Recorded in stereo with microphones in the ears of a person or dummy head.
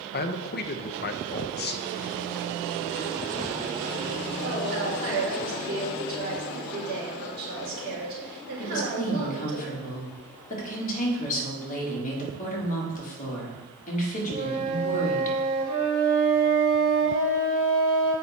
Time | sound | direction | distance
0.1 | a man speaking | 50° left (ahead or behind) | 0.5 m
4.4 | a woman speaking | 55° right (ahead or behind) | 3 m
8.6 | a woman speaking | 45° left (ahead or behind) | 2 m
14.3 | a flute | 45° right (ahead or behind) | 3 m